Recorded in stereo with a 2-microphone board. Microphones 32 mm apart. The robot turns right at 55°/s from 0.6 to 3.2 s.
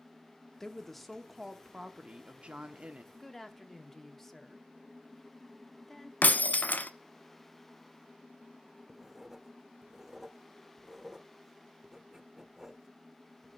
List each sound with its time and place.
0.6 s a woman speaking: 145° left, 0.7 m; by 3.0 s 80° right, 0.7 m
3.1 s a woman speaking: 15° left (ahead or behind), 1.0 m
6.2 s breaking glass: 65° left (ahead or behind), 0.8 m
8.9 s writing: 15° right (ahead or behind), 0.6 m